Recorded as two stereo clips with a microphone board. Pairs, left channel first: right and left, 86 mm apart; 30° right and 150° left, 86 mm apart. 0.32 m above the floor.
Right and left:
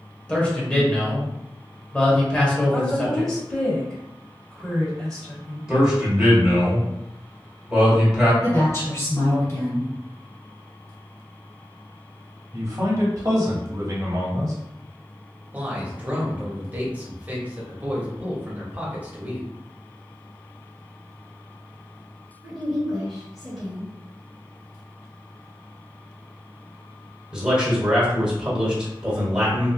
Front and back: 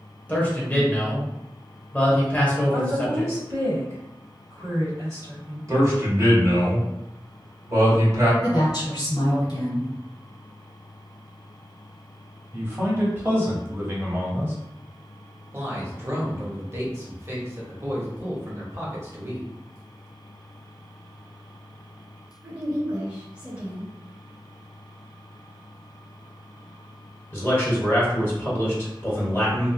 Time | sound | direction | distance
0.3 | a man speaking | 45° right | 0.9 m
2.7 | a woman speaking | 170° right | 1.8 m
5.7 | a man speaking | 165° left | 1.6 m
8.4 | a woman speaking | 45° right | 1.6 m
12.5 | a man speaking | 100° left | 1.1 m
15.5 | a man speaking | 140° left | 1.0 m
22.4 | a woman speaking | 175° right | 1.2 m
27.3 | a man speaking | 15° left | 1.0 m